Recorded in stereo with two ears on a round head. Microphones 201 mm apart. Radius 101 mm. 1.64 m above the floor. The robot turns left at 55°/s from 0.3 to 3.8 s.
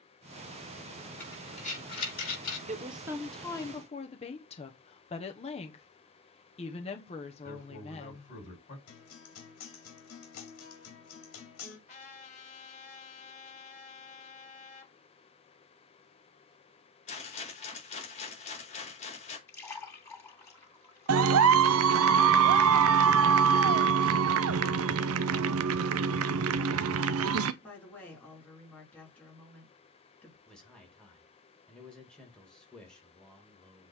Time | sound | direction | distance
1.2 | breathing | 10° left (ahead or behind) | 5 m
2.7 | a woman speaking | 145° right | 0.9 m
7.4 | a man speaking | 35° left (ahead or behind) | 5.5 m
8.9 | a guitar | 60° left (ahead or behind) | 2.5 m
11.9 | a trumpet | 30° left (ahead or behind) | 1.9 m
17.1 | a rattle | 30° left (ahead or behind) | 4 m
19.5 | a splash | 10° left (ahead or behind) | 2.5 m
21.1 | a clap | 65° right (ahead or behind) | 0.5 m
27.6 | a woman speaking | 10° left (ahead or behind) | 3.5 m
30.5 | a man speaking | 5° left (ahead or behind) | 1.9 m